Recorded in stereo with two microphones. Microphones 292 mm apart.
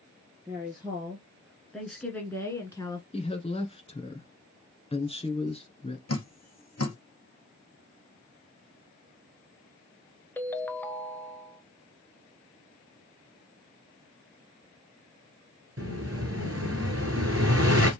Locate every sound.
0.5 s a woman speaking: 10° right (ahead or behind), 2 m; by 3.0 s 15° left (ahead or behind), 1.4 m
3.1 s a woman speaking: 20° left (ahead or behind), 1.4 m
6.1 s dripping: 55° left (ahead or behind), 2 m
10.4 s a ringtone: 5° left (ahead or behind), 0.6 m
15.8 s an explosion: 50° right (ahead or behind), 1.4 m